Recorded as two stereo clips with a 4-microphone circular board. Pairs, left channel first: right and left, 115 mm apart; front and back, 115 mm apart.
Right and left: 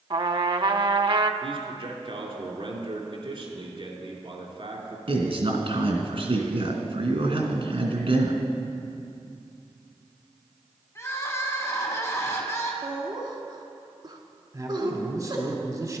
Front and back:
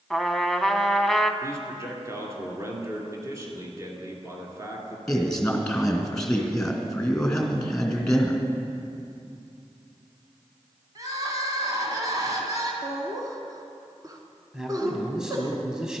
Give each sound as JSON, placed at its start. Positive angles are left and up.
{"t": 0.1, "sound": "a trumpet", "azimuth_deg": 85, "distance_m": 0.6}
{"t": 1.4, "sound": "a man speaking", "azimuth_deg": 120, "distance_m": 2.5}
{"t": 5.1, "sound": "a man speaking", "azimuth_deg": 80, "distance_m": 2.0}
{"t": 10.9, "sound": "crying", "azimuth_deg": -140, "distance_m": 1.7}
{"t": 12.8, "sound": "laughter", "azimuth_deg": 130, "distance_m": 1.8}
{"t": 14.5, "sound": "a man speaking", "azimuth_deg": 100, "distance_m": 1.2}